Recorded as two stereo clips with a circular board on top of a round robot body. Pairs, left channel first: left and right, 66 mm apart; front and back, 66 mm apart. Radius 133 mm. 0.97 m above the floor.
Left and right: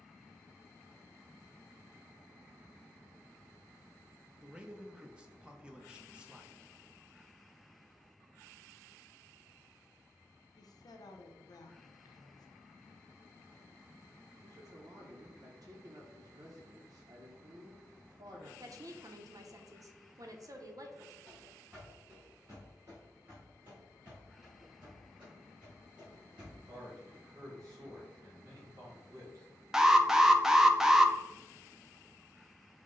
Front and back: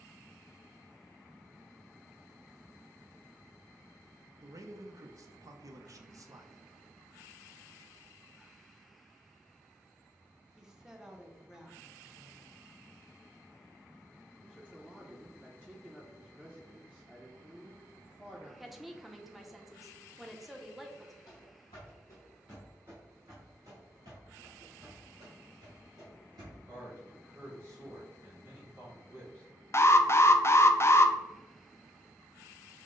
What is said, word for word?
Rate of increase of population slide. We set out a graph. Researcher Logan had taken up his residence at an inn far down. Catch me coming to my senses when it's so delightful. Guards with curved swords and many-thonged whips.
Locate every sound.
4.4 s a man speaking: 160° right, 0.7 m
10.6 s a woman speaking: 100° left, 0.7 m
14.4 s a man speaking: 105° right, 0.8 m
18.6 s a woman speaking: 90° right, 0.8 m
21.3 s running footsteps: 5° left, 1.1 m; by 26.6 s 160° right, 2.5 m
26.6 s a man speaking: 125° right, 1.8 m
29.7 s an alarm: 10° right, 0.5 m